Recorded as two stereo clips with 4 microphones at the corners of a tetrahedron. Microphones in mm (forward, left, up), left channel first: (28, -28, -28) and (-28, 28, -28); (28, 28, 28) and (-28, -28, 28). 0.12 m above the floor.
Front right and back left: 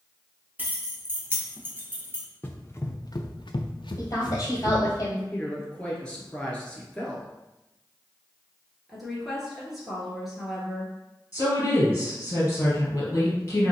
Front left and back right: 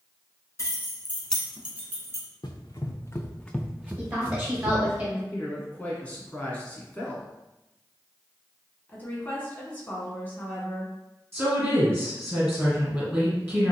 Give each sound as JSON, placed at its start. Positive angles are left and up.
{"t": 0.6, "sound": "keys jangling", "azimuth_deg": 75, "distance_m": 1.1}
{"t": 2.4, "sound": "running footsteps", "azimuth_deg": 25, "distance_m": 0.8}
{"t": 4.0, "sound": "a woman speaking", "azimuth_deg": -65, "distance_m": 1.5}
{"t": 5.3, "sound": "a man speaking", "azimuth_deg": 10, "distance_m": 1.1}
{"t": 8.9, "sound": "a woman speaking", "azimuth_deg": 50, "distance_m": 1.5}
{"t": 11.3, "sound": "a woman speaking", "azimuth_deg": -75, "distance_m": 1.8}